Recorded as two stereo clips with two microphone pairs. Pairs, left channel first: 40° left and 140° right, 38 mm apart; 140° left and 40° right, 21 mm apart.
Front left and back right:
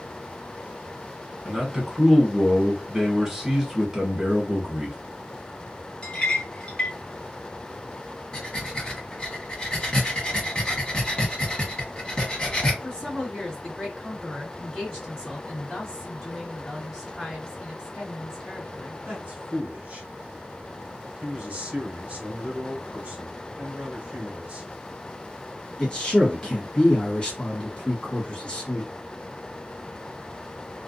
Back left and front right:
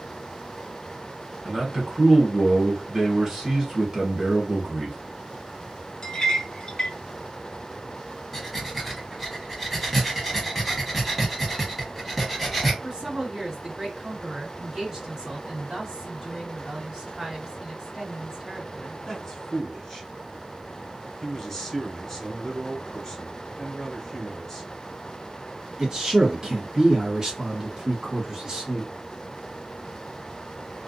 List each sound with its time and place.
1.4 s a man speaking: 70° right, 1.3 m
6.0 s a clink: 95° left, 1.0 m
8.3 s breathing: 55° left, 1.3 m
12.8 s a woman speaking: 15° right, 1.7 m
19.1 s a man speaking: 145° right, 1.4 m
25.8 s a man speaking: 5° right, 1.2 m